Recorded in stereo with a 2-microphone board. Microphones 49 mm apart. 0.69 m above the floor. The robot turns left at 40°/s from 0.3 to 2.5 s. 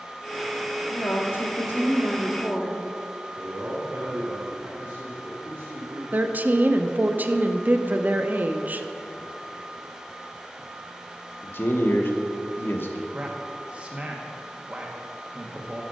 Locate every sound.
0.9 s a woman speaking: 110° left, 1.4 m; by 2.9 s 45° left, 1.4 m
3.4 s a man speaking: 45° right (ahead or behind), 1.6 m
6.1 s a woman speaking: 40° right (ahead or behind), 0.5 m
11.4 s a man speaking: 50° left (ahead or behind), 1.0 m
13.1 s a man speaking: 25° right (ahead or behind), 0.9 m